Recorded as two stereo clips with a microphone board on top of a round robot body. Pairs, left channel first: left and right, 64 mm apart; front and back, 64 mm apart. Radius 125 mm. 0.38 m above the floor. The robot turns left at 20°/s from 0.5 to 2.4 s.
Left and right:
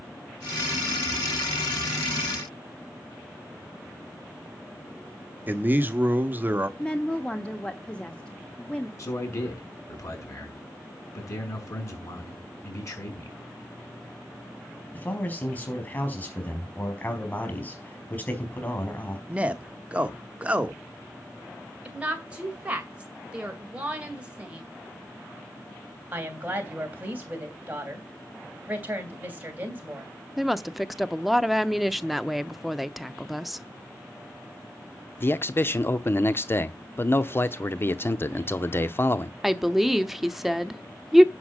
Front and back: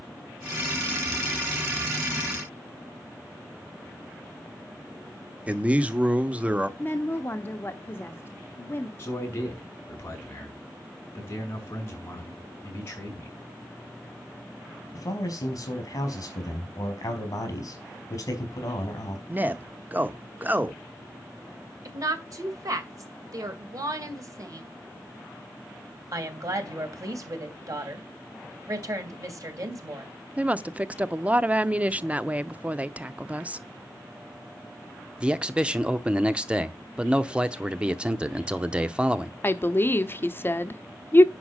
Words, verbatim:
In these rooms, there are... Men will wonder what possessed women. So I did, replied the mayor. But they are now friends of mine, and betrayed me. The forest needs sort of houses for them, or outer bodies, which they can put on or off. Neb, go, go! If not two facts, they are one and the same. I am glad you are pleased with it, daughter, returned Mister Dinsmore. They must have fixed up a lot of ammunition that way before they tackled us. The exhibition opened the next day, but no flights were to be attempted until the day following. I believe, he said, you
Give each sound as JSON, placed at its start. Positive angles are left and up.
{"t": 5.5, "sound": "a man speaking", "azimuth_deg": -125, "distance_m": 1.4}
{"t": 6.8, "sound": "a woman speaking", "azimuth_deg": 25, "distance_m": 1.3}
{"t": 9.0, "sound": "a man speaking", "azimuth_deg": 55, "distance_m": 5.5}
{"t": 14.9, "sound": "a man speaking", "azimuth_deg": 30, "distance_m": 4.5}
{"t": 19.3, "sound": "a man speaking", "azimuth_deg": -140, "distance_m": 1.3}
{"t": 21.9, "sound": "a woman speaking", "azimuth_deg": -155, "distance_m": 2.5}
{"t": 26.1, "sound": "a woman speaking", "azimuth_deg": -150, "distance_m": 3.0}
{"t": 30.4, "sound": "a woman speaking", "azimuth_deg": -175, "distance_m": 0.8}
{"t": 35.2, "sound": "a man speaking", "azimuth_deg": 115, "distance_m": 0.9}
{"t": 39.4, "sound": "a woman speaking", "azimuth_deg": -5, "distance_m": 1.2}